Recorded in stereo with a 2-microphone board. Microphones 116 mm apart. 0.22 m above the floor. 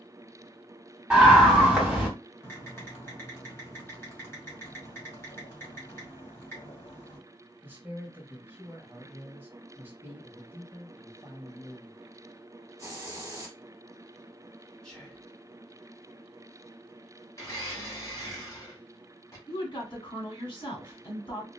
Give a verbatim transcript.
The spirit of the pure outdoors must be in the people we find living. Shit. You had got the Colonel yourself and thought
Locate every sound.
1.1 s a scream: 5° right (ahead or behind), 1.6 m
2.4 s typing on a keyboard: 20° left (ahead or behind), 1.4 m
7.6 s a man speaking: 15° right (ahead or behind), 0.9 m
12.8 s a hiss: 30° right (ahead or behind), 0.9 m
14.8 s whispering: 5° left (ahead or behind), 1.1 m
17.4 s a blender: 30° left (ahead or behind), 1.2 m
19.5 s a woman speaking: 50° left (ahead or behind), 1.4 m